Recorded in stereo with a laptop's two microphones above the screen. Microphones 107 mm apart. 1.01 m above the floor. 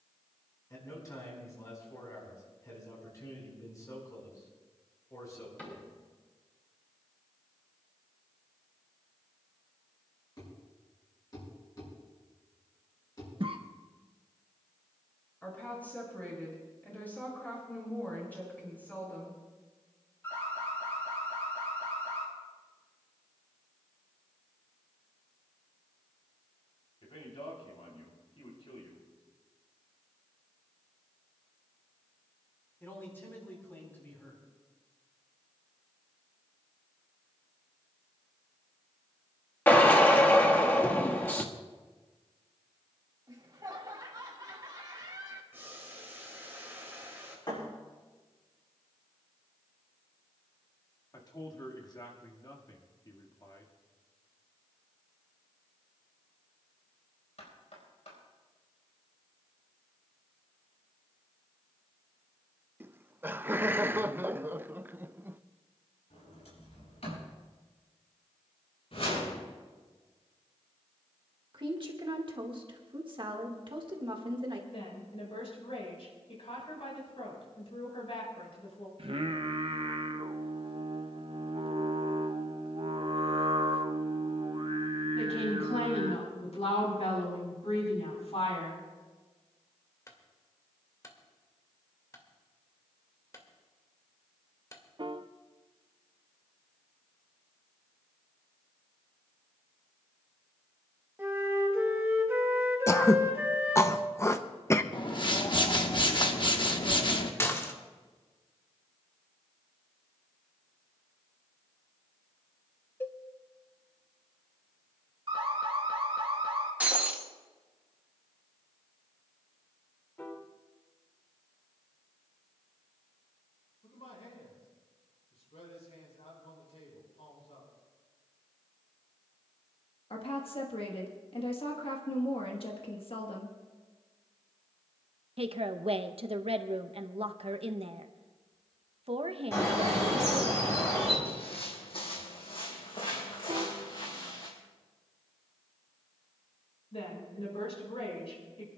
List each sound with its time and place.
0.7 s a man speaking: 30° left (ahead or behind), 4.5 m
5.6 s a cupboard door: 15° left (ahead or behind), 6.5 m
10.4 s a thud: 40° left (ahead or behind), 6 m
13.4 s a cough: 55° right (ahead or behind), 0.6 m
15.4 s a woman speaking: 15° left (ahead or behind), 7.5 m
20.2 s an alarm: 25° left (ahead or behind), 5.5 m
27.0 s a man speaking: 65° left (ahead or behind), 3 m
32.8 s a man speaking: 20° left (ahead or behind), 3.5 m
39.7 s a drill: 20° left (ahead or behind), 1.5 m
43.3 s laughter: 35° right (ahead or behind), 1.7 m
45.5 s boiling: 20° right (ahead or behind), 2 m
47.5 s a thud: 50° left (ahead or behind), 6 m
51.1 s a man speaking: 40° left (ahead or behind), 1.7 m
57.4 s knocking: 85° left, 4 m
62.8 s laughter: 20° right (ahead or behind), 0.5 m
66.1 s a sliding door: 75° left (ahead or behind), 6.5 m
68.9 s a whoosh: 60° left (ahead or behind), 6 m
71.5 s a woman speaking: 50° right (ahead or behind), 1.4 m
74.7 s a woman speaking: 65° left (ahead or behind), 5 m
79.0 s singing: 55° right (ahead or behind), 0.6 m
85.2 s a woman speaking: 80° left, 7.5 m
90.1 s a clunk: 30° left (ahead or behind), 2 m
95.0 s a piano: 45° right (ahead or behind), 0.5 m
101.2 s a flute: 20° right (ahead or behind), 1.0 m
102.9 s throat clearing: 25° left (ahead or behind), 0.5 m
104.9 s a whoosh: 45° left (ahead or behind), 1.0 m
107.4 s dishes clattering: 25° left (ahead or behind), 1.5 m
113.0 s a cowbell: 20° left (ahead or behind), 0.8 m
115.3 s an alarm: 55° right (ahead or behind), 2 m
116.8 s breaking glass: 15° right (ahead or behind), 0.8 m
120.2 s a piano: 20° left (ahead or behind), 0.9 m
123.8 s a man speaking: 80° left, 4.5 m
130.1 s a woman speaking: 60° left (ahead or behind), 1.2 m
135.4 s a woman speaking: 65° right (ahead or behind), 0.7 m
139.5 s a bird: 25° left (ahead or behind), 3.5 m
141.2 s footsteps: 60° left (ahead or behind), 1.9 m; by 144.5 s 45° left (ahead or behind), 4 m
143.5 s a piano: 75° right (ahead or behind), 2.5 m
146.9 s a woman speaking: 60° left (ahead or behind), 5 m